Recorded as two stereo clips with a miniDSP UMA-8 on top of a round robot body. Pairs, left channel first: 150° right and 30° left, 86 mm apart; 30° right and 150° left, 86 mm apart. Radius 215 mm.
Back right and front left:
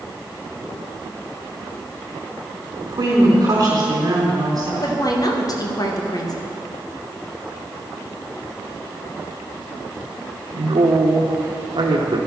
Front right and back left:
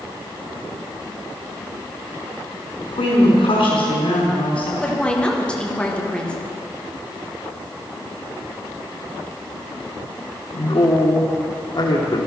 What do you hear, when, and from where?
2.8 s a woman speaking: 20° right, 4 m
4.8 s a woman speaking: 110° right, 1.9 m
10.5 s a man speaking: straight ahead, 1.5 m